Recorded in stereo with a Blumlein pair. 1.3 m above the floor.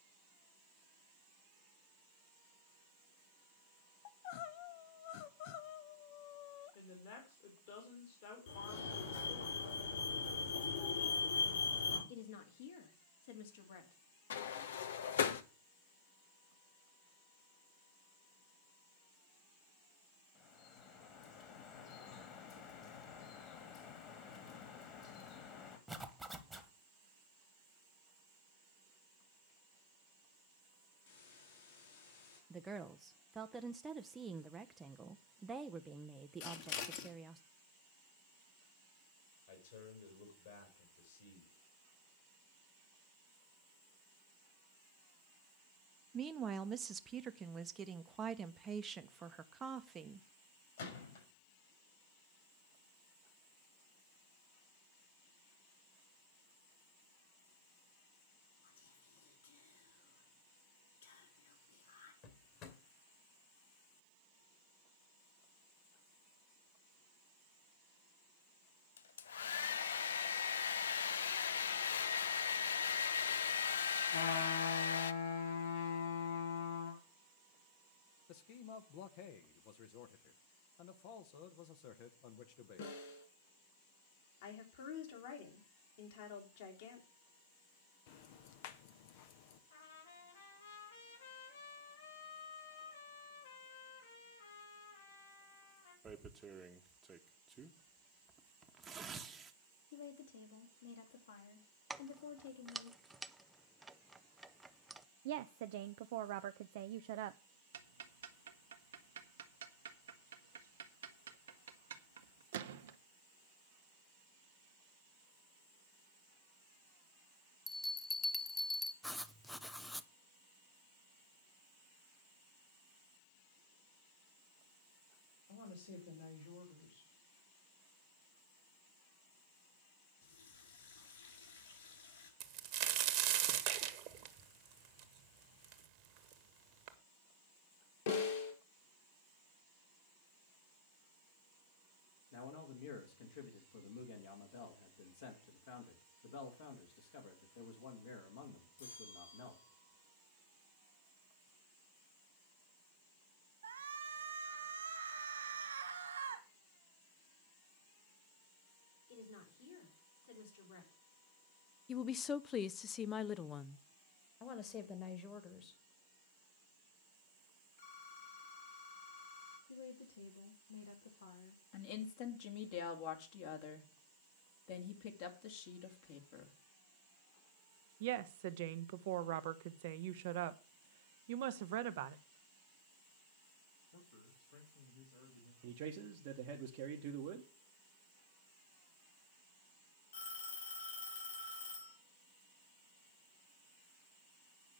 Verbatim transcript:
In the next, a dozen stout arms. It is not here, said Mister Brett. The girls felt that instead of seeing the rectangle, they were being made the objects of curiosity. I turned and looked back at the sea. Meanwhile, Missus Peterkin was getting quite impatient for her coffee. The scheme of blockade was resorted to, and a falsehood was asserted on which to base. I have perused a writing entitled Gigant... Puppeteering, take two. He laid the table, made up the fire, and before taking leave... Yes, said Jane, before Robert could say, you shut up. I want to save the Nyjorders. Now when all the mirrors contributed for the Mugenyama bell had been sent to the foundry, the bell founders discovered that there was one mirror among them which would not melt. It is not here, said Mister Brett. You will be so pleased to see my little one. I want to save the Nyjorders. He laid the table, made up the fire. An instant Jimmy Dale watched the other. Then he picked up the sheet of paper. Yes, said Jane, before Robert could say, you shut up. You must have read about it. Any traces that the head was carried through the wood?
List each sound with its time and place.
4.0 s crying: 50° left, 0.9 m
6.8 s a woman speaking: 50° left, 3.5 m
8.5 s a fire alarm: 60° left, 7.5 m
12.1 s a woman speaking: 55° left, 2.5 m
14.3 s a sliding door: 60° left, 0.9 m
20.4 s dripping: 35° left, 2.5 m
25.9 s a zipper: 5° right, 1.7 m
31.1 s a hiss: 65° left, 4 m
32.5 s a woman speaking: 15° right, 0.7 m
36.4 s scissors: 50° left, 2.5 m
39.5 s a man speaking: 55° left, 4.5 m
46.1 s a woman speaking: 20° right, 1.0 m
50.8 s a gunshot: 60° left, 6.5 m
58.6 s whispering: 65° left, 4.5 m
62.2 s a drawer: 40° left, 2.5 m
69.0 s a hair dryer: 65° left, 0.6 m
74.1 s a trumpet: 55° left, 6.5 m
78.3 s a man speaking: 45° left, 1.3 m
82.8 s a snare drum: 55° left, 5.5 m
84.4 s a woman speaking: 55° left, 3 m
88.1 s ticking: 50° left, 1.1 m
89.7 s a trumpet: 70° left, 4 m
96.0 s tearing paper: 20° right, 1.3 m
99.9 s a woman speaking: 60° left, 3.5 m
101.9 s keys jangling: 5° right, 0.6 m
105.2 s a woman speaking: 55° right, 0.5 m
107.7 s ticking: 65° right, 1.3 m
112.5 s a gunshot: 60° right, 0.9 m
117.7 s a bell: 15° left, 1.0 m
119.0 s writing: 5° left, 0.7 m
125.5 s a woman speaking: 70° left, 4.5 m
130.2 s a running tap: 55° left, 7 m
132.4 s a crack: 40° right, 1.5 m
138.1 s a snare drum: 60° left, 4 m
142.3 s a man speaking: 60° left, 2.5 m
148.8 s a bell: 65° left, 7 m
153.6 s a shout: 65° right, 2 m
159.1 s a woman speaking: 60° left, 4.5 m
161.9 s a woman speaking: 25° left, 0.7 m
164.4 s a woman speaking: 30° left, 2 m
167.8 s a phone ringing: 50° left, 4 m
169.7 s a woman speaking: 70° left, 2 m
171.7 s a woman speaking: 50° left, 2 m
178.0 s a woman speaking: 55° right, 0.9 m
183.9 s a man speaking: 65° left, 3 m
185.6 s a man speaking: 50° right, 1.3 m
190.1 s a phone ringing: 65° left, 6 m